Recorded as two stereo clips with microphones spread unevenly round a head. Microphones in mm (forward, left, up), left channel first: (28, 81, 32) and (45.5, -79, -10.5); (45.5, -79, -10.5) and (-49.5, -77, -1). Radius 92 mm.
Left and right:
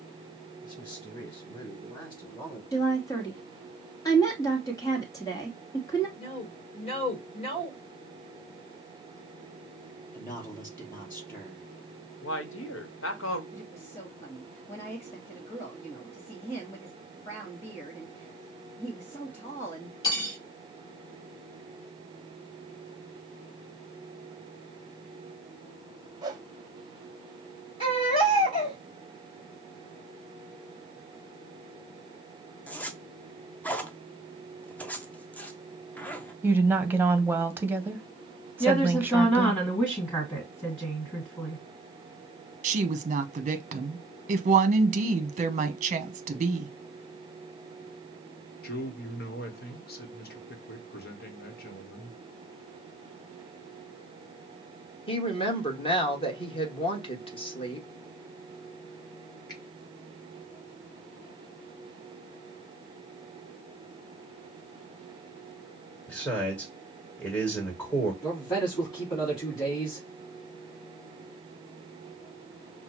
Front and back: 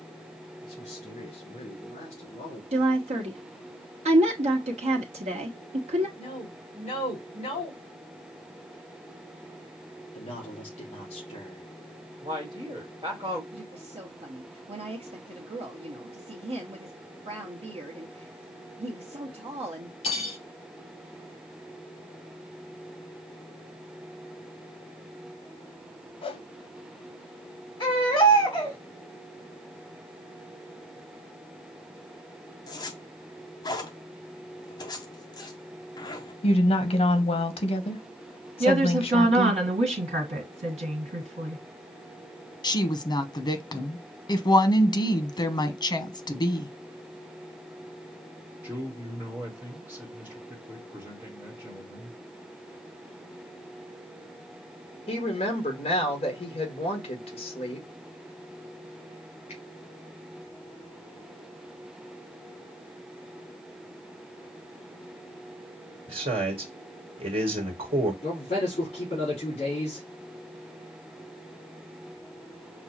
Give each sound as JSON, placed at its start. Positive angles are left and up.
{"t": 0.6, "sound": "a man speaking", "azimuth_deg": 35, "distance_m": 3.0}
{"t": 2.7, "sound": "a woman speaking", "azimuth_deg": 170, "distance_m": 1.2}
{"t": 6.2, "sound": "a woman speaking", "azimuth_deg": 40, "distance_m": 2.5}
{"t": 10.1, "sound": "a man speaking", "azimuth_deg": 25, "distance_m": 4.0}
{"t": 12.2, "sound": "a man speaking", "azimuth_deg": 110, "distance_m": 1.1}
{"t": 13.5, "sound": "a woman speaking", "azimuth_deg": 170, "distance_m": 1.0}
{"t": 20.0, "sound": "cutlery clinking", "azimuth_deg": 40, "distance_m": 2.5}
{"t": 26.2, "sound": "a whoosh", "azimuth_deg": -10, "distance_m": 0.8}
{"t": 27.8, "sound": "a baby crying", "azimuth_deg": 60, "distance_m": 2.5}
{"t": 32.7, "sound": "a zipper", "azimuth_deg": 40, "distance_m": 0.7}
{"t": 36.4, "sound": "a woman speaking", "azimuth_deg": 0, "distance_m": 0.9}
{"t": 38.6, "sound": "a woman speaking", "azimuth_deg": 170, "distance_m": 1.7}
{"t": 42.6, "sound": "a woman speaking", "azimuth_deg": -35, "distance_m": 0.8}
{"t": 48.6, "sound": "a man speaking", "azimuth_deg": 105, "distance_m": 1.0}
{"t": 55.1, "sound": "a woman speaking", "azimuth_deg": 45, "distance_m": 1.5}
{"t": 59.5, "sound": "a finger snap", "azimuth_deg": 35, "distance_m": 3.5}
{"t": 66.1, "sound": "a man speaking", "azimuth_deg": 175, "distance_m": 1.5}
{"t": 68.2, "sound": "a man speaking", "azimuth_deg": 30, "distance_m": 3.0}